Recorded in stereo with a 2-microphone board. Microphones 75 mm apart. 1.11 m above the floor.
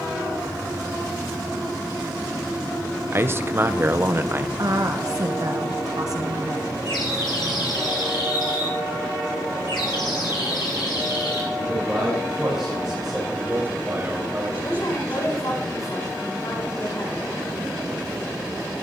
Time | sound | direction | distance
3.1 | a man speaking | 30° right (ahead or behind) | 0.6 m
4.6 | a woman speaking | 50° right (ahead or behind) | 1.1 m
6.8 | a bird | 80° left | 4 m
11.5 | a man speaking | 10° right (ahead or behind) | 5.5 m
13.3 | a man speaking | 30° right (ahead or behind) | 4.5 m
14.6 | a woman speaking | 45° left (ahead or behind) | 8.5 m